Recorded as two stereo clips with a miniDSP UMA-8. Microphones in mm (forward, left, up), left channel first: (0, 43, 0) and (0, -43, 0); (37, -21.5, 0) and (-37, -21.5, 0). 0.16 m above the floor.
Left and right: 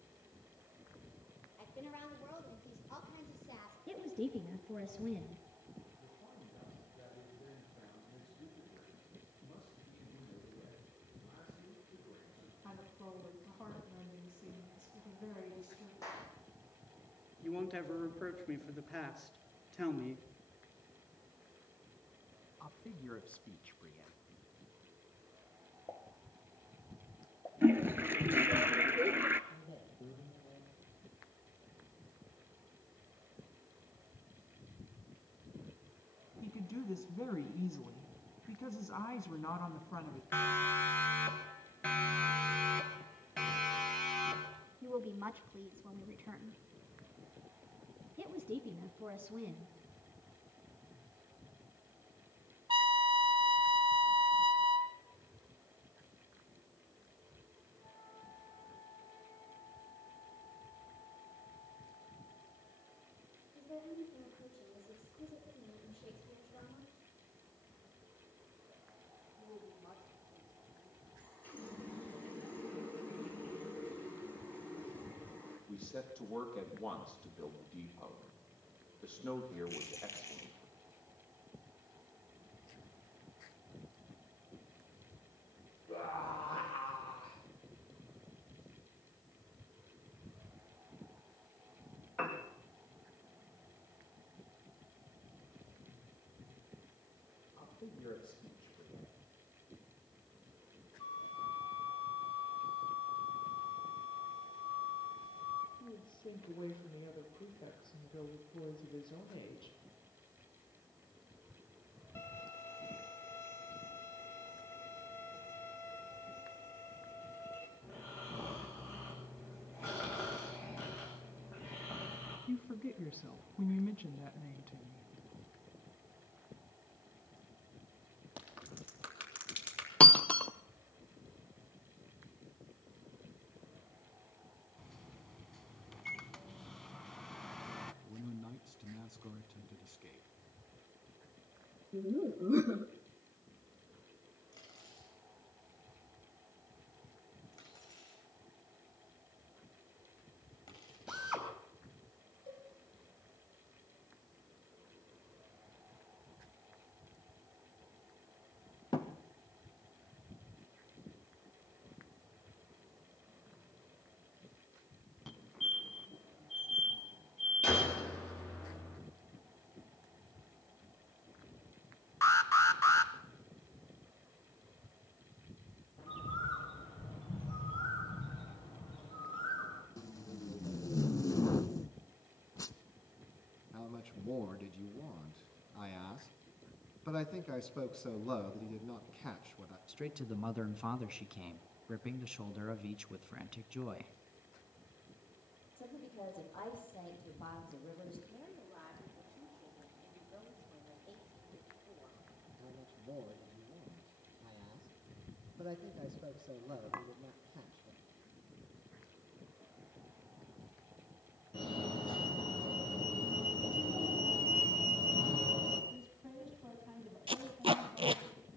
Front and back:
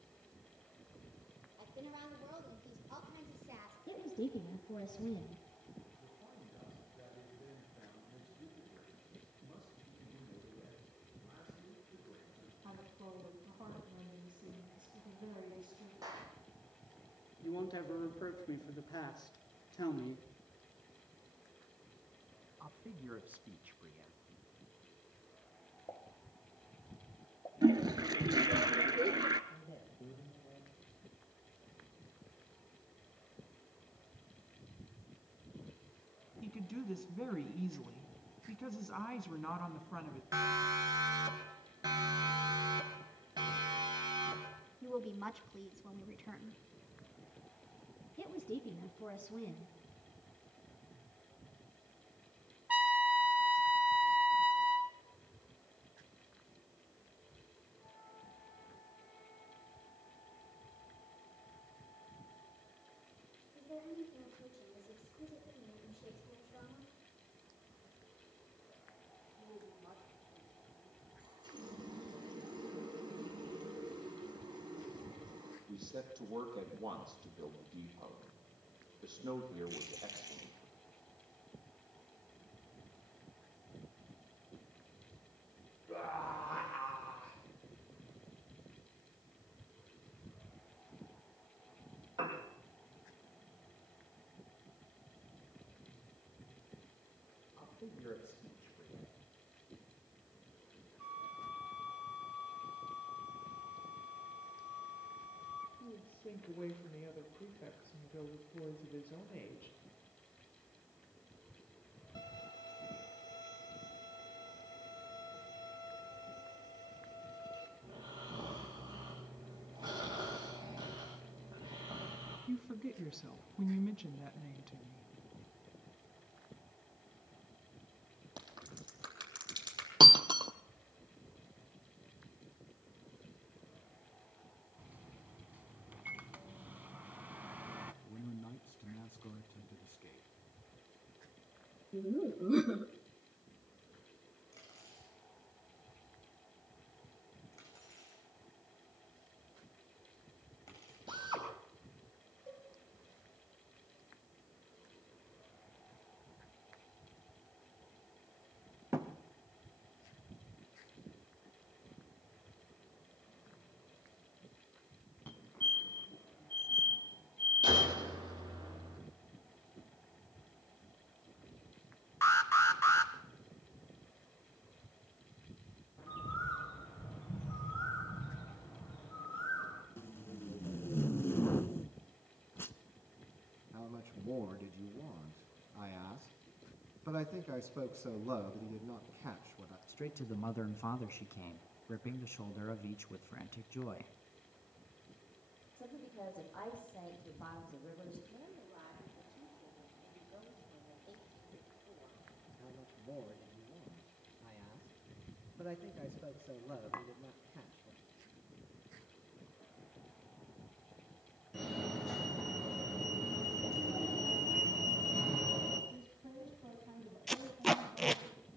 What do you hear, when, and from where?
1.6 s a woman speaking: 160° left, 5 m; by 3.8 s 125° left, 3 m
3.9 s a woman speaking: 10° left, 2 m
6.0 s a man speaking: 95° left, 7.5 m
12.6 s a woman speaking: 165° left, 6.5 m
16.0 s a clap: 145° left, 6.5 m
17.4 s a man speaking: straight ahead, 2.5 m
22.6 s a man speaking: 140° left, 1.1 m
25.9 s a pop: 30° left, 2 m
27.6 s a toilet flushing: 155° right, 1.0 m
29.5 s a man speaking: 55° left, 4.5 m
36.4 s a woman speaking: 85° left, 2.0 m
40.3 s a siren: 150° left, 3 m; by 44.6 s 175° left, 6 m
44.8 s a woman speaking: 95° right, 1.1 m
48.2 s a woman speaking: 40° right, 1.6 m
52.7 s a trumpet: 110° right, 2.5 m
57.8 s a flute: 70° left, 8 m
63.5 s a woman speaking: 95° left, 9.5 m
69.4 s a woman speaking: 130° left, 7 m
71.2 s a running tap: 160° left, 5 m
75.7 s a man speaking: 165° left, 6 m
79.7 s keys jangling: 145° left, 3 m
85.9 s a scream: 75° left, 8.5 m
92.2 s a piano: 165° left, 6 m
97.6 s a man speaking: 60° left, 8 m
101.0 s a flute: 105° left, 2.5 m
105.8 s a woman speaking: 65° left, 4.5 m
112.2 s a violin: 30° left, 4 m
117.8 s snoring: 155° left, 8.5 m
122.5 s a woman speaking: 110° left, 1.2 m
128.4 s a crack: 165° right, 3.5 m
130.0 s breaking glass: 165° left, 1.1 m
134.8 s a microwave: 165° left, 0.8 m
138.0 s a man speaking: straight ahead, 1.4 m
141.9 s laughter: 100° right, 1.1 m
144.5 s cutlery clinking: 50° left, 8 m
151.1 s a drill: 175° right, 4.5 m
152.5 s a cowbell: 70° left, 6.5 m
158.9 s a thud: 125° left, 2 m
165.3 s a fire alarm: 5° left, 2.5 m
167.6 s a door slam: 155° left, 10 m
172.2 s an alarm: 40° left, 1.3 m
176.0 s a bird: 60° left, 4.5 m
180.0 s tape being pulled: 50° left, 0.5 m
183.7 s a man speaking: 165° left, 1.4 m
189.9 s a man speaking: 15° right, 1.2 m
195.8 s a woman speaking: 75° left, 7 m
198.3 s a woman speaking: 160° left, 8 m
202.6 s a man speaking: 115° right, 2.5 m
206.9 s a clink: 40° right, 0.8 m
211.5 s a fire alarm: 85° left, 3.5 m
215.9 s a woman speaking: 175° right, 5 m
217.3 s tape being pulled: 85° right, 1.2 m